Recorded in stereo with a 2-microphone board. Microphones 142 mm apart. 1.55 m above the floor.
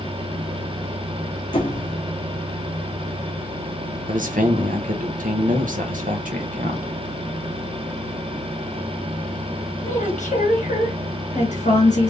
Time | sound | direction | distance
1.5 | a squeak | 30° left (ahead or behind) | 1.7 m
4.1 | a man speaking | 80° right | 1.1 m
9.8 | a woman speaking | 60° left (ahead or behind) | 2 m